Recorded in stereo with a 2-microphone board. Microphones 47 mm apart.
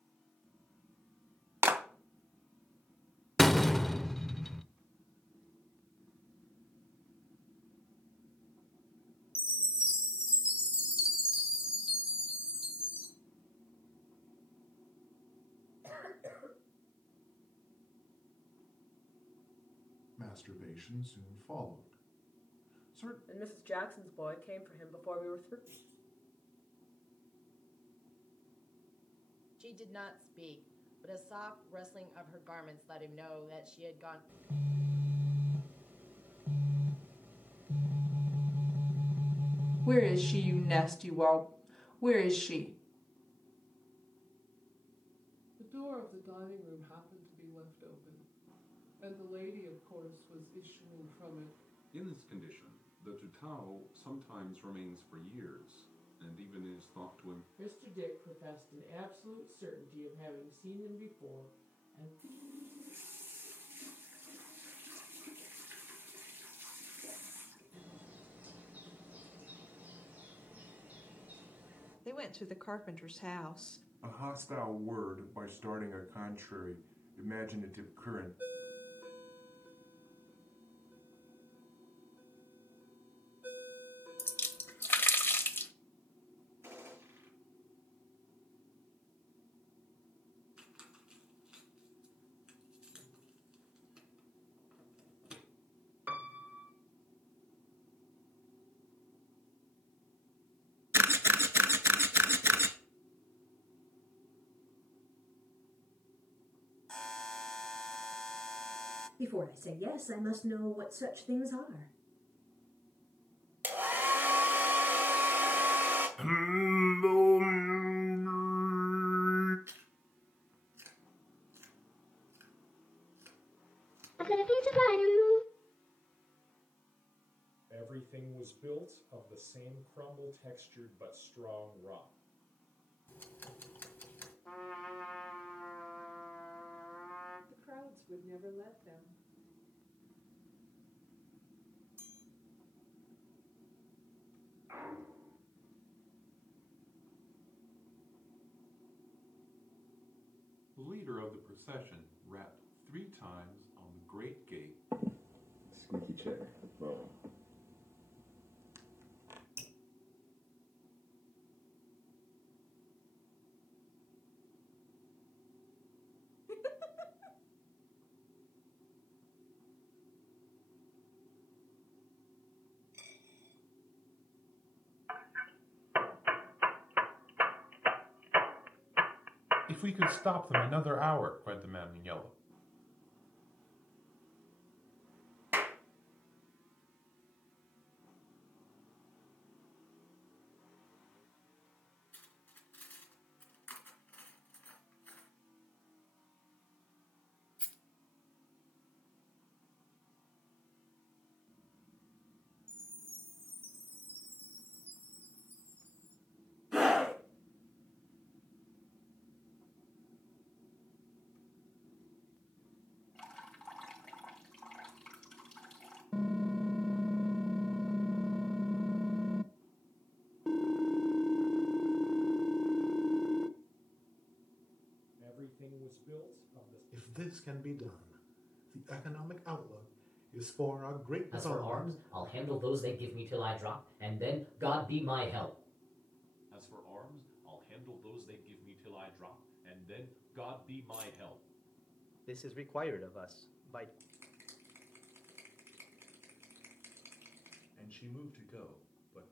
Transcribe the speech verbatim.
Masturbation soon followed. Sir, and Missus Jackson's boy came for him before we were through. She did not speak, but a soft rustling of her garments let him know that she had gone. Where is she, you nasty whelp? Where is she? The door of the dining room happened to be left open, and the lady, of course, was issuing from it. In this condition, the tutao sometimes remains for years, and even is thought to him. Mister Dick professed an absolute certainty of having seen him before, and they went to the carpenter's house. A hostile word by starting a contrary, imaginative current. Before I say yes, I must know what such things are. Everything was built of the same crumble-textured but strong rock. Would never let them. The leader of the procession rapped three times on the great gate. Squeaky chair. Roll. If we could stop them another hour, cried the man in yellow. If this can be done, the economic outlook is for our great As for arms, I'll handle those they give me till I drop, and then God be my help. As for arms, I'll handle those they give me till I drop, and then God be my help. This is required of us by... And she moved to go, but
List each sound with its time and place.
1.6 s a clap: 65° right (ahead or behind), 1.9 m
3.4 s a door slam: 5° left (ahead or behind), 0.5 m
9.3 s a chime: 20° right (ahead or behind), 4 m
15.8 s a cough: 45° right (ahead or behind), 7.5 m
20.2 s a man speaking: 10° left (ahead or behind), 3 m
23.3 s a woman speaking: 35° left (ahead or behind), 1.3 m
25.7 s a clunk: 65° right (ahead or behind), 6.5 m
29.6 s a woman speaking: 20° right (ahead or behind), 1.4 m
34.3 s a phone buzzing: 45° right (ahead or behind), 2.0 m
39.9 s a woman speaking: 10° left (ahead or behind), 2.5 m
45.6 s a woman speaking: 60° right (ahead or behind), 1.9 m
51.9 s a man speaking: 25° right (ahead or behind), 3.5 m
57.6 s a woman speaking: 40° right (ahead or behind), 4 m
62.2 s a running tap: 55° right (ahead or behind), 4.5 m
67.7 s a bird: 35° right (ahead or behind), 5 m
72.0 s a woman speaking: 20° left (ahead or behind), 1.0 m
74.0 s a man speaking: 65° right (ahead or behind), 2.5 m
78.4 s a ringtone: 45° right (ahead or behind), 6.5 m
84.2 s a splash: 55° left (ahead or behind), 1.0 m
86.6 s a gunshot: 65° right (ahead or behind), 6 m
90.6 s a squeak: 20° right (ahead or behind), 2.5 m
96.1 s a piano: 40° right (ahead or behind), 1.1 m
100.9 s a camera shutter: 70° right (ahead or behind), 0.9 m
106.9 s a buzzer: 20° left (ahead or behind), 0.9 m
109.2 s a woman speaking: 80° right, 4.5 m
113.6 s a hair dryer: 45° right (ahead or behind), 2 m
116.2 s singing: centre (ahead or behind), 1.6 m
119.7 s chewing: 70° right (ahead or behind), 2 m
124.2 s singing: 20° left (ahead or behind), 0.6 m
127.7 s a man speaking: 75° right (ahead or behind), 5.5 m
133.1 s ticking: 45° left (ahead or behind), 2.0 m
134.4 s a trumpet: 15° left (ahead or behind), 3 m
137.5 s a woman speaking: 65° right (ahead or behind), 6 m
142.0 s a chime: 50° right (ahead or behind), 7 m
144.7 s a clunk: 80° right, 4.5 m
150.8 s a man speaking: 50° right (ahead or behind), 3.5 m
154.9 s a squeak: 75° right (ahead or behind), 1.1 m
159.6 s dripping: 65° right (ahead or behind), 3 m
166.5 s a giggle: 75° left (ahead or behind), 0.7 m
172.9 s a dropped coin: 85° right, 3.5 m
175.1 s hammering: 45° right (ahead or behind), 1.0 m
179.7 s a man speaking: 35° right (ahead or behind), 1.6 m
185.5 s a clap: 50° right (ahead or behind), 1.9 m
192.1 s cutlery clinking: 40° left (ahead or behind), 2.5 m
197.6 s a rattle: 25° left (ahead or behind), 1.2 m
202.7 s a chime: 55° right (ahead or behind), 2 m
206.7 s a scream: 5° right (ahead or behind), 4 m
213.2 s dripping: 15° left (ahead or behind), 4 m
216.1 s typing on a keyboard: 5° left (ahead or behind), 0.9 m
225.2 s a man speaking: 80° right, 5.5 m
226.9 s a man speaking: 25° right (ahead or behind), 1.5 m
231.3 s a man speaking: 75° right (ahead or behind), 5 m
236.5 s a man speaking: 25° right (ahead or behind), 2 m
240.9 s a dropped coin: 20° right (ahead or behind), 1.2 m
242.3 s a man speaking: 20° left (ahead or behind), 0.9 m
244.0 s a finger snap: 65° right (ahead or behind), 3.5 m
247.8 s a man speaking: 30° left (ahead or behind), 1.9 m